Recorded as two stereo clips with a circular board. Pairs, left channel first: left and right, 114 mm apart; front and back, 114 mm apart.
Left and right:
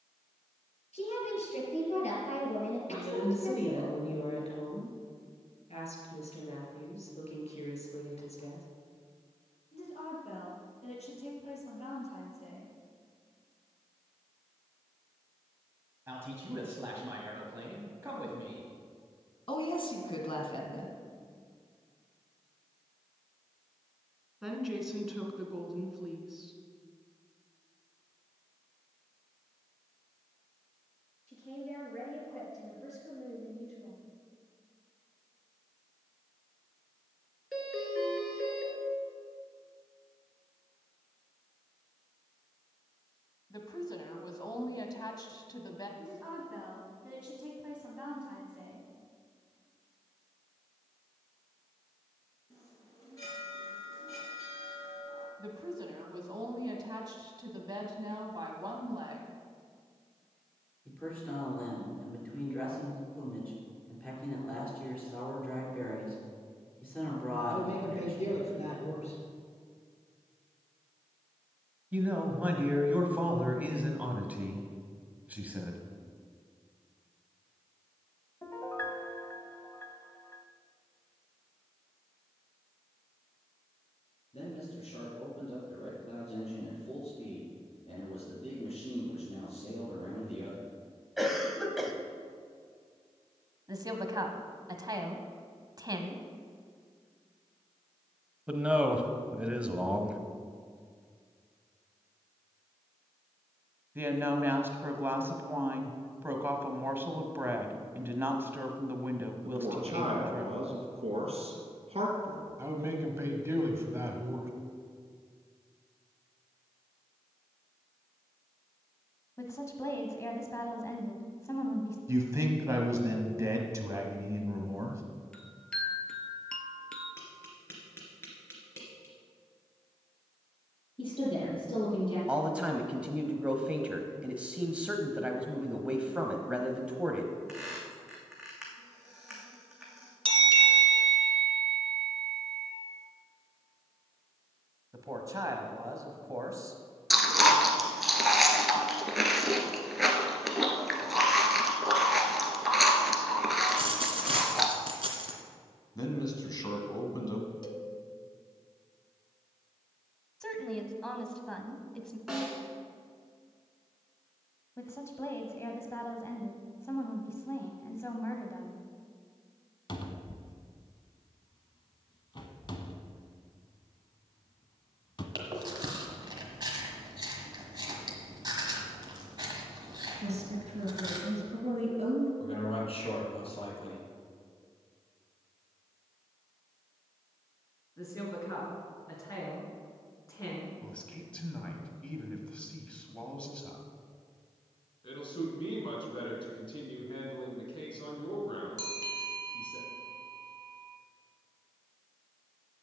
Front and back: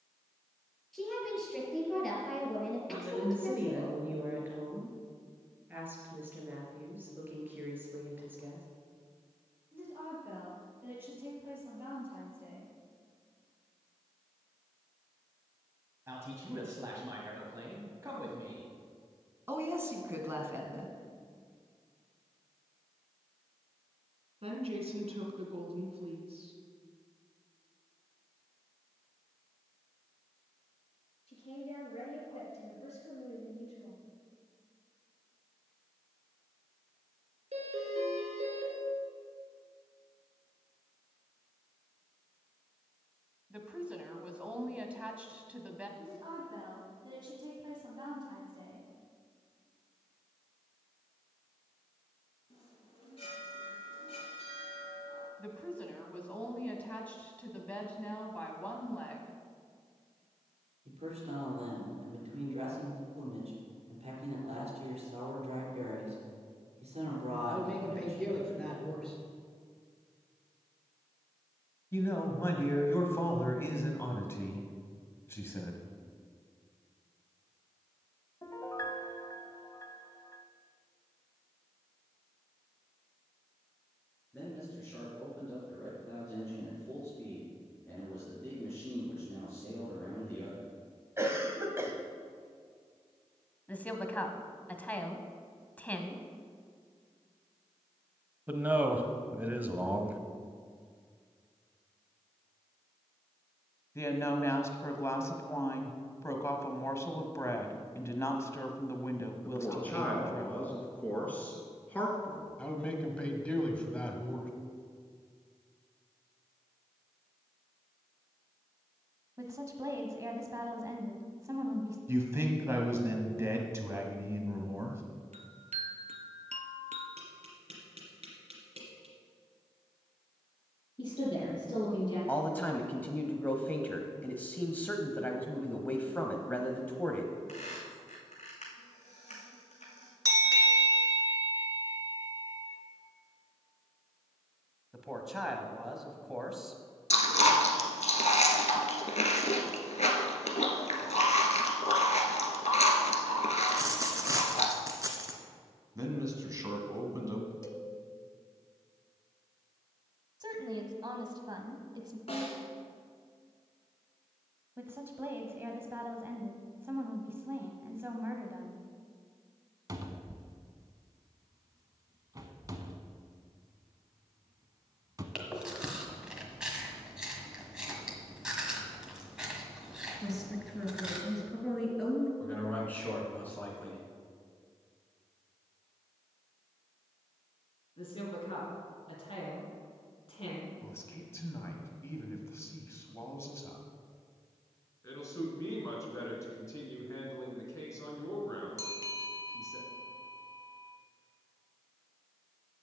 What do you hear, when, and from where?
0.9 s a woman speaking: 90° left, 4 m
2.9 s a woman speaking: 105° left, 3.5 m
9.7 s a woman speaking: 110° left, 4.5 m
16.1 s a man speaking: 135° right, 1.7 m
19.5 s a woman speaking: 115° left, 1.7 m
24.4 s a woman speaking: 175° right, 2.0 m
31.3 s a woman speaking: 25° left, 4 m
37.5 s a doorbell: straight behind, 3 m
43.5 s a woman speaking: 110° left, 1.5 m
46.0 s a woman speaking: 165° right, 1.9 m
52.5 s a chime: 30° left, 4 m
55.4 s a woman speaking: 70° right, 1.4 m
60.9 s a man speaking: 165° left, 4.5 m
67.5 s a man speaking: 85° left, 3.5 m
71.9 s a man speaking: 35° right, 1.5 m
78.4 s a piano: 40° left, 0.8 m
84.3 s a man speaking: 85° left, 4 m
91.2 s a cough: 175° right, 1.6 m
93.7 s a woman speaking: 70° right, 1.1 m
98.5 s a man speaking: 145° right, 0.9 m
104.0 s a woman speaking: 40° right, 1.1 m
109.4 s a man speaking: 75° right, 2.5 m
112.6 s a man speaking: 65° right, 1.3 m
119.4 s a woman speaking: 135° left, 1.2 m
122.1 s a man speaking: 130° right, 1.3 m
125.3 s a chime: 170° left, 1.1 m
127.2 s tapping: 160° left, 2.5 m
131.0 s a woman speaking: 50° left, 4 m
132.3 s a man speaking: 35° right, 0.9 m
137.5 s a squeak: 5° right, 2.5 m
140.2 s a bell: 120° right, 1.8 m
144.9 s a man speaking: 95° right, 1.3 m
147.1 s chewing: straight ahead, 1.3 m
153.7 s a dropped coin: 120° right, 1.3 m
155.9 s a man speaking: 130° left, 1.6 m
157.6 s a cowbell: 55° left, 0.9 m
160.4 s a woman speaking: 170° left, 1.3 m
162.3 s a snare drum: 5° right, 3 m
164.8 s a woman speaking: 130° left, 1.1 m
169.9 s a cupboard door: 125° left, 1.0 m
175.3 s chewing: 100° right, 1.7 m
180.2 s a woman speaking: 90° right, 3 m
182.4 s a man speaking: 75° left, 3 m
188.0 s a woman speaking: 30° left, 3.5 m
190.8 s a man speaking: 25° left, 1.6 m
195.0 s a man speaking: 60° left, 3 m
198.8 s a bell: 130° right, 0.8 m